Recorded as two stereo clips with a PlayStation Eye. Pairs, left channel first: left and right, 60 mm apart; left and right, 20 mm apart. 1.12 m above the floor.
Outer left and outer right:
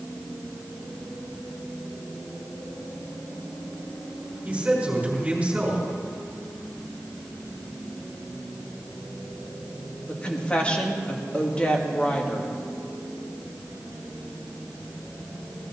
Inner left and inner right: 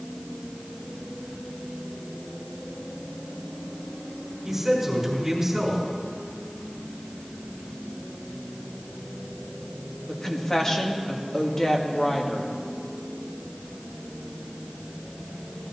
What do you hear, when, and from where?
4.5 s a man speaking: 20° right (ahead or behind), 5 m
10.1 s a woman speaking: 20° left (ahead or behind), 1.6 m